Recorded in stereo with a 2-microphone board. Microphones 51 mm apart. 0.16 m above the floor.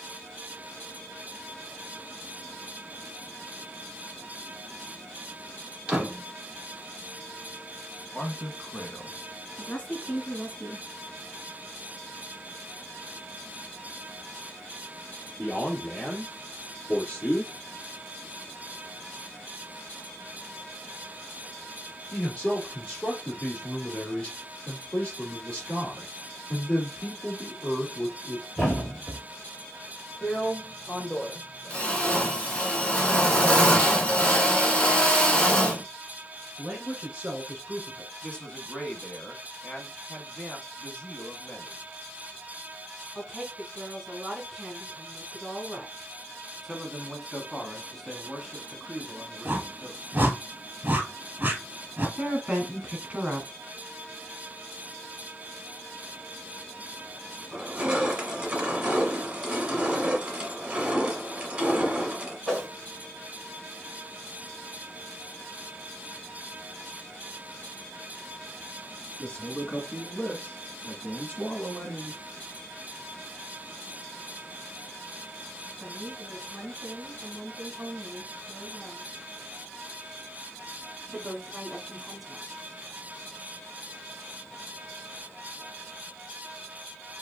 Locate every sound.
5.9 s a door slam: 20° right (ahead or behind), 1.2 m
8.1 s a man speaking: 25° left (ahead or behind), 1.1 m
9.6 s a woman speaking: 30° left (ahead or behind), 1.3 m
15.4 s a man speaking: 25° left (ahead or behind), 2.5 m
22.1 s a man speaking: 20° left (ahead or behind), 2.5 m
28.6 s a thud: 35° left (ahead or behind), 2.5 m
30.2 s a drill: 25° left (ahead or behind), 1.1 m
36.6 s a man speaking: 30° right (ahead or behind), 1.2 m
38.2 s a man speaking: 20° left (ahead or behind), 1.1 m
43.1 s a woman speaking: 15° right (ahead or behind), 1.5 m
46.6 s a man speaking: 5° left (ahead or behind), 1.3 m
49.5 s a whoosh: 35° right (ahead or behind), 1.2 m
52.2 s a woman speaking: 25° right (ahead or behind), 1.5 m
57.5 s crushing: 20° right (ahead or behind), 1.3 m
62.5 s a whoosh: 15° left (ahead or behind), 1.2 m
69.2 s a man speaking: 30° left (ahead or behind), 1.5 m
75.8 s a woman speaking: 25° right (ahead or behind), 1.8 m
81.1 s a woman speaking: 10° right (ahead or behind), 1.0 m